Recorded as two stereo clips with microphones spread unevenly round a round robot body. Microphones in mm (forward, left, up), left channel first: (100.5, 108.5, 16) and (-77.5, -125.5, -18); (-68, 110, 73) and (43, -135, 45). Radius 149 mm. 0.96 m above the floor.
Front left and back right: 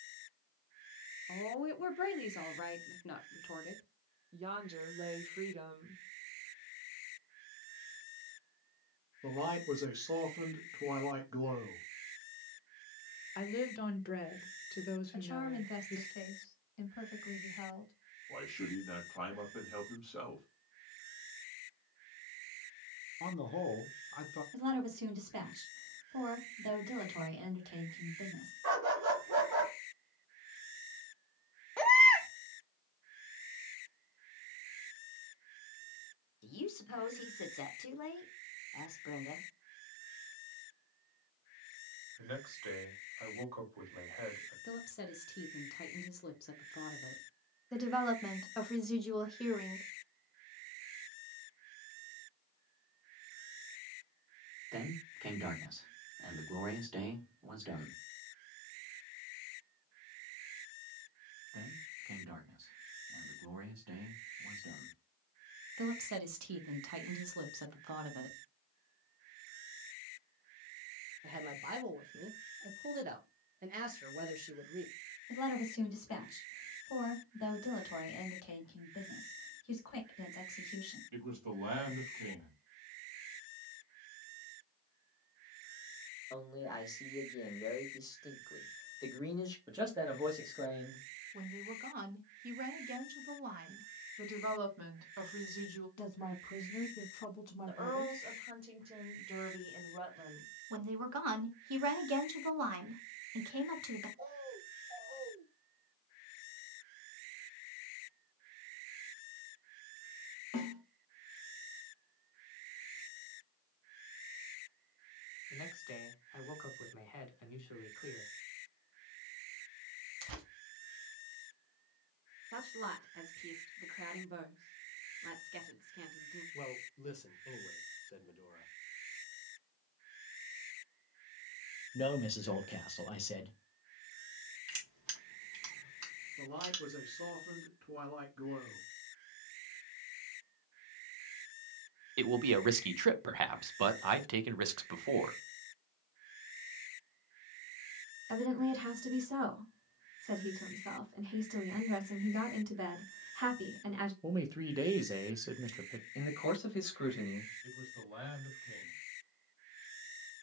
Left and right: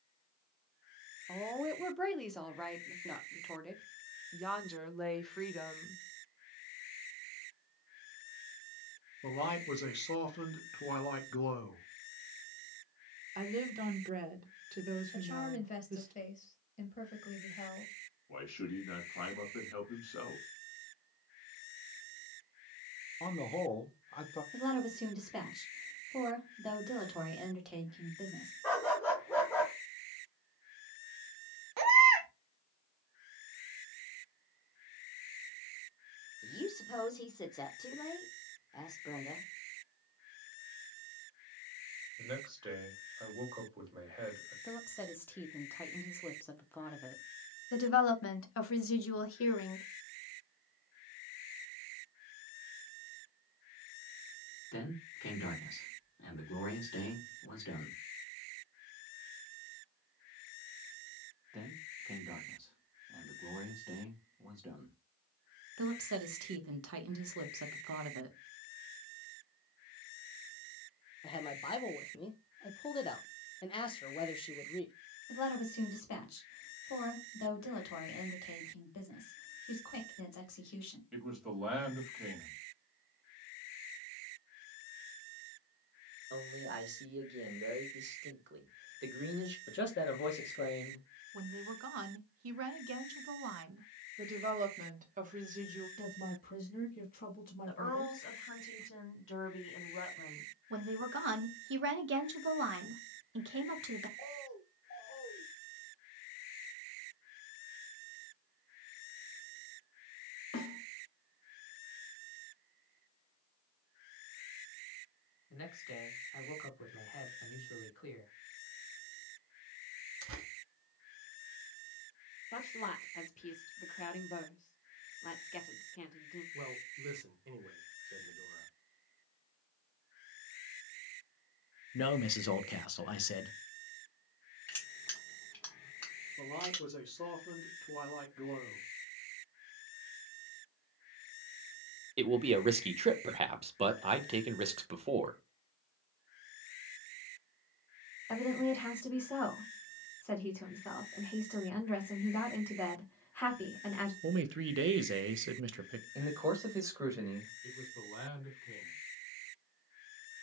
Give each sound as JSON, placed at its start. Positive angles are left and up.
{"t": 1.3, "sound": "a woman speaking", "azimuth_deg": 20, "distance_m": 0.6}
{"t": 4.3, "sound": "a woman speaking", "azimuth_deg": -145, "distance_m": 0.6}
{"t": 9.2, "sound": "a man speaking", "azimuth_deg": 160, "distance_m": 1.1}
{"t": 13.3, "sound": "a woman speaking", "azimuth_deg": -10, "distance_m": 0.7}
{"t": 15.1, "sound": "a woman speaking", "azimuth_deg": 55, "distance_m": 1.1}
{"t": 18.3, "sound": "a man speaking", "azimuth_deg": 145, "distance_m": 1.5}
{"t": 23.2, "sound": "a man speaking", "azimuth_deg": 50, "distance_m": 0.6}
{"t": 24.5, "sound": "a woman speaking", "azimuth_deg": -155, "distance_m": 1.4}
{"t": 28.6, "sound": "a dog barking", "azimuth_deg": -165, "distance_m": 1.2}
{"t": 31.8, "sound": "a baby crying", "azimuth_deg": -30, "distance_m": 0.6}
{"t": 36.4, "sound": "a woman speaking", "azimuth_deg": 35, "distance_m": 0.7}
{"t": 42.2, "sound": "a man speaking", "azimuth_deg": -140, "distance_m": 1.7}
{"t": 44.6, "sound": "a woman speaking", "azimuth_deg": 30, "distance_m": 0.8}
{"t": 47.7, "sound": "a woman speaking", "azimuth_deg": 145, "distance_m": 0.8}
{"t": 54.7, "sound": "a man speaking", "azimuth_deg": 165, "distance_m": 1.6}
{"t": 61.5, "sound": "a man speaking", "azimuth_deg": -145, "distance_m": 1.0}
{"t": 65.8, "sound": "a woman speaking", "azimuth_deg": -100, "distance_m": 0.9}
{"t": 71.2, "sound": "a man speaking", "azimuth_deg": -175, "distance_m": 0.5}
{"t": 75.3, "sound": "a woman speaking", "azimuth_deg": 100, "distance_m": 1.4}
{"t": 81.1, "sound": "a man speaking", "azimuth_deg": -155, "distance_m": 1.7}
{"t": 86.3, "sound": "a man speaking", "azimuth_deg": -30, "distance_m": 1.0}
{"t": 89.7, "sound": "a man speaking", "azimuth_deg": 160, "distance_m": 1.3}
{"t": 91.3, "sound": "a woman speaking", "azimuth_deg": -75, "distance_m": 0.7}
{"t": 94.2, "sound": "a woman speaking", "azimuth_deg": -115, "distance_m": 1.2}
{"t": 96.0, "sound": "a woman speaking", "azimuth_deg": 65, "distance_m": 1.2}
{"t": 97.7, "sound": "a woman speaking", "azimuth_deg": 160, "distance_m": 1.7}
{"t": 100.7, "sound": "a woman speaking", "azimuth_deg": -105, "distance_m": 0.9}
{"t": 104.2, "sound": "a bird", "azimuth_deg": 170, "distance_m": 0.9}
{"t": 110.5, "sound": "a snare drum", "azimuth_deg": 85, "distance_m": 1.5}
{"t": 115.5, "sound": "a man speaking", "azimuth_deg": 75, "distance_m": 1.4}
{"t": 120.2, "sound": "tearing paper", "azimuth_deg": -110, "distance_m": 0.8}
{"t": 122.5, "sound": "a woman speaking", "azimuth_deg": 180, "distance_m": 0.8}
{"t": 126.5, "sound": "a man speaking", "azimuth_deg": -15, "distance_m": 0.7}
{"t": 131.9, "sound": "a man speaking", "azimuth_deg": 120, "distance_m": 0.5}
{"t": 134.7, "sound": "crushing", "azimuth_deg": -165, "distance_m": 1.4}
{"t": 136.4, "sound": "a man speaking", "azimuth_deg": -175, "distance_m": 1.5}
{"t": 142.2, "sound": "a man speaking", "azimuth_deg": -130, "distance_m": 0.5}
{"t": 148.3, "sound": "a woman speaking", "azimuth_deg": -160, "distance_m": 1.2}
{"t": 154.2, "sound": "a man speaking", "azimuth_deg": -60, "distance_m": 0.5}
{"t": 156.2, "sound": "a man speaking", "azimuth_deg": 5, "distance_m": 0.9}
{"t": 157.6, "sound": "a man speaking", "azimuth_deg": 160, "distance_m": 1.9}